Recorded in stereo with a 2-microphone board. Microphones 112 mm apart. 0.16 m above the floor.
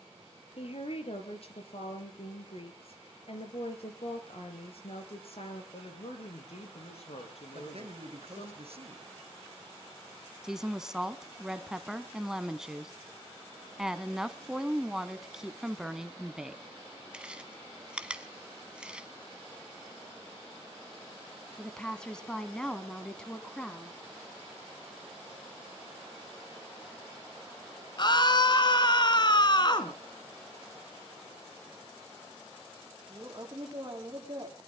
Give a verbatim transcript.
He hurried over to the fallen green Greeks, and the boys of both armies melted silently. And it hurt him deep in his heart to know that he would be put to sea. Season with salt, red pepper, and lemon juice. Add enough boiling water to keep from burning and bake. The passers-by now amounted to a crowd. Ah! You open the door a little bit.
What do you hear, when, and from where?
0.6 s a woman speaking: 60° left (ahead or behind), 3 m
5.7 s a man speaking: 70° left (ahead or behind), 4.5 m
7.5 s a man speaking: 60° right (ahead or behind), 3.5 m
10.4 s a woman speaking: 5° right (ahead or behind), 1.1 m
17.1 s chewing: 10° right (ahead or behind), 1.0 m
21.6 s a woman speaking: 5° left (ahead or behind), 1.5 m
28.0 s a scream: 40° left (ahead or behind), 1.4 m
33.1 s a woman speaking: 35° right (ahead or behind), 6 m